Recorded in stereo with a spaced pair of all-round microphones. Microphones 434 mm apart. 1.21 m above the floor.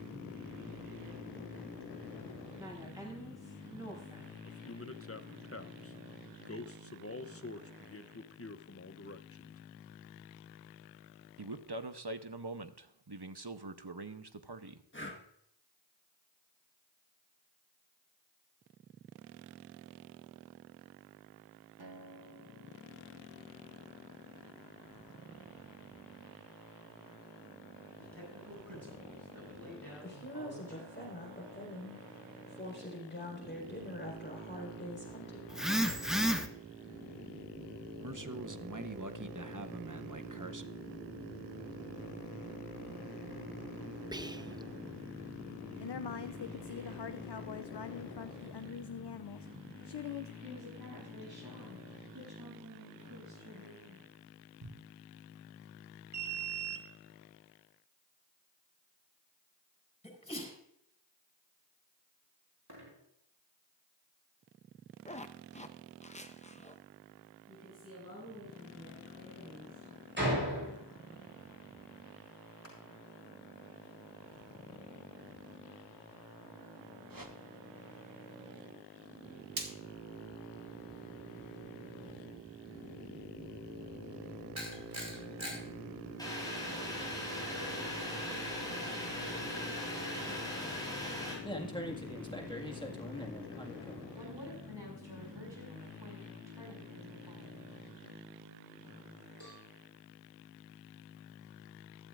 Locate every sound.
2.6 s a woman speaking: 10° right (ahead or behind), 6.5 m
4.5 s a man speaking: 30° left (ahead or behind), 0.8 m
11.4 s a man speaking: 60° right (ahead or behind), 0.9 m
14.9 s breathing: 25° left (ahead or behind), 1.4 m
21.8 s a guitar: 60° right (ahead or behind), 1.1 m
28.0 s a man speaking: 50° right (ahead or behind), 7.5 m
30.0 s a woman speaking: 25° left (ahead or behind), 4.5 m
35.5 s a phone buzzing: centre (ahead or behind), 0.8 m
38.0 s a man speaking: 45° right (ahead or behind), 0.8 m
44.1 s whispering: 10° right (ahead or behind), 0.6 m
45.8 s a woman speaking: 65° left (ahead or behind), 0.5 m
50.4 s a woman speaking: 50° right (ahead or behind), 7 m
54.6 s a thud: 70° right (ahead or behind), 4 m
56.1 s an alarm: 45° right (ahead or behind), 2.5 m
60.0 s a sneeze: 15° left (ahead or behind), 5 m
62.7 s a dropped coin: 65° right (ahead or behind), 4 m
65.0 s a zipper: 15° left (ahead or behind), 0.7 m
67.5 s a woman speaking: 35° right (ahead or behind), 6 m
70.2 s a door slam: 25° right (ahead or behind), 7 m
72.6 s crushing: 35° left (ahead or behind), 7.5 m
77.1 s a whoosh: 50° right (ahead or behind), 0.9 m
79.6 s frying: 60° right (ahead or behind), 1.3 m
84.6 s a camera shutter: 40° right (ahead or behind), 5 m
86.2 s boiling: 10° left (ahead or behind), 5 m
91.5 s a man speaking: 10° left (ahead or behind), 1.8 m
94.2 s a woman speaking: 75° right (ahead or behind), 5.5 m
99.4 s a cowbell: 50° right (ahead or behind), 4 m